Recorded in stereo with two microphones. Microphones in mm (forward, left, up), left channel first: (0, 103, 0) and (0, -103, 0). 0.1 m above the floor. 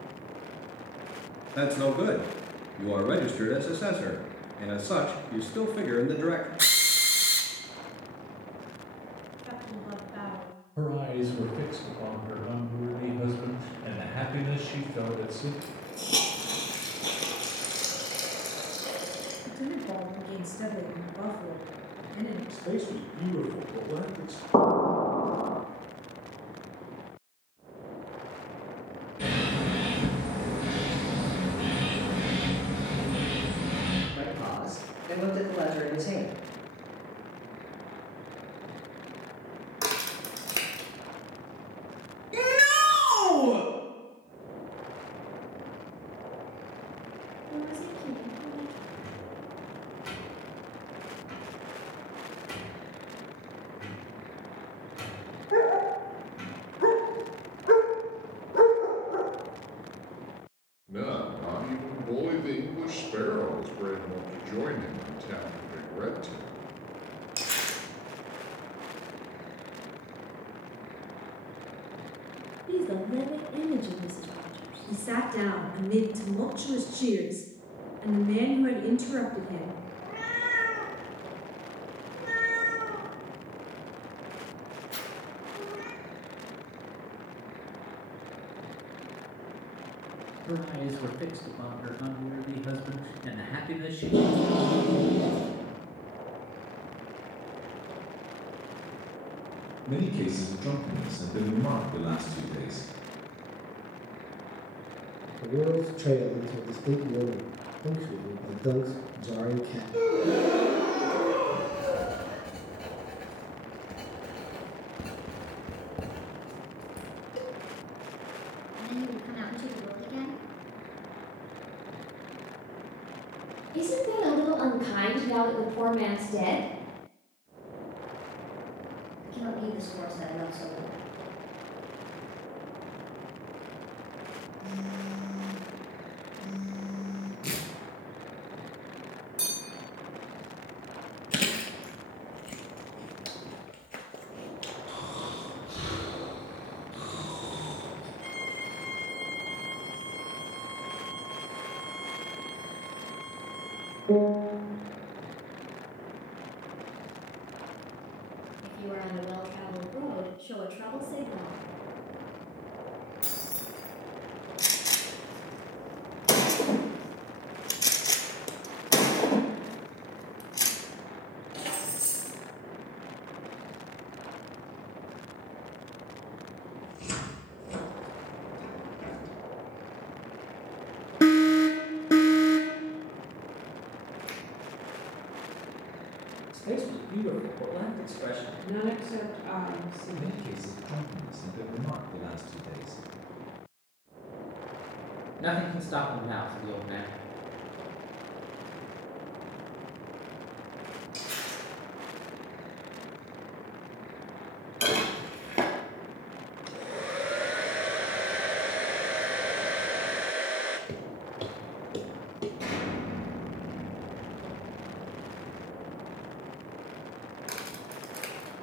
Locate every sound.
1.6 s a man speaking: 5° left (ahead or behind), 1.1 m
6.6 s a drill: 10° right (ahead or behind), 0.7 m
9.4 s a woman speaking: 10° right (ahead or behind), 1.8 m
10.8 s a man speaking: 15° right (ahead or behind), 2 m
15.6 s a hiss: 20° left (ahead or behind), 1.0 m
19.5 s a woman speaking: 15° left (ahead or behind), 1.2 m
22.5 s a man speaking: 25° left (ahead or behind), 2.5 m
24.5 s an explosion: 25° left (ahead or behind), 0.6 m
29.2 s a bird: 40° left (ahead or behind), 2.5 m
34.1 s a man speaking: 30° left (ahead or behind), 1.7 m
39.8 s a crack: 20° right (ahead or behind), 1.0 m
42.3 s a shout: 30° right (ahead or behind), 1.4 m
47.5 s a woman speaking: 20° left (ahead or behind), 1.7 m
48.9 s a cupboard door: centre (ahead or behind), 3 m
55.5 s a dog barking: 70° left (ahead or behind), 1.3 m
60.9 s a man speaking: centre (ahead or behind), 1.9 m
67.4 s crumpling: 30° right (ahead or behind), 1.1 m
72.7 s a woman speaking: 10° left (ahead or behind), 1.2 m
74.9 s a woman speaking: 10° right (ahead or behind), 1.4 m
80.0 s a cat meowing: 55° left (ahead or behind), 1.2 m
84.9 s a zipper: 65° left (ahead or behind), 0.7 m
90.5 s a man speaking: 10° left (ahead or behind), 1.1 m
94.0 s tape being pulled: 65° left (ahead or behind), 1.6 m
99.9 s a man speaking: 20° left (ahead or behind), 1.7 m
105.4 s a man speaking: 15° right (ahead or behind), 1.4 m
109.9 s a gasp: 25° right (ahead or behind), 1.5 m
111.7 s writing: 5° right (ahead or behind), 0.9 m
117.4 s a cowbell: 40° left (ahead or behind), 0.9 m
118.8 s a woman speaking: 10° left (ahead or behind), 1.1 m
123.7 s a woman speaking: 50° left (ahead or behind), 2.5 m
129.2 s a woman speaking: 5° left (ahead or behind), 1.7 m
134.6 s a phone buzzing: 40° left (ahead or behind), 1.8 m
137.4 s tearing paper: 50° left (ahead or behind), 1.0 m
139.4 s a bell: 5° right (ahead or behind), 3 m
141.3 s chewing: 45° left (ahead or behind), 0.8 m
144.9 s snoring: 30° left (ahead or behind), 3 m
148.2 s a violin: 35° left (ahead or behind), 2 m
154.1 s a piano: 45° left (ahead or behind), 3 m
158.6 s a woman speaking: 20° left (ahead or behind), 1.6 m
163.2 s keys jangling: 50° left (ahead or behind), 1.8 m
164.6 s a gunshot: 20° left (ahead or behind), 0.6 m
171.5 s keys jangling: 30° right (ahead or behind), 1.4 m
176.8 s a cupboard door: 40° left (ahead or behind), 1.0 m
181.2 s an alarm: 15° left (ahead or behind), 0.8 m
184.3 s a finger snap: 30° left (ahead or behind), 1.0 m
186.5 s a man speaking: 45° left (ahead or behind), 2 m
188.6 s a woman speaking: 50° left (ahead or behind), 3 m
190.2 s a man speaking: 15° right (ahead or behind), 1.4 m
195.4 s a man speaking: 20° left (ahead or behind), 1.2 m
201.1 s crumpling: 65° left (ahead or behind), 3 m
204.8 s dishes clattering: 35° right (ahead or behind), 1.1 m
206.7 s a hair dryer: 10° right (ahead or behind), 0.6 m
210.9 s footsteps: 50° right (ahead or behind), 0.8 m; by 212.5 s 15° right (ahead or behind), 1.3 m
212.6 s an explosion: 60° left (ahead or behind), 3 m
217.5 s a crack: 50° right (ahead or behind), 0.8 m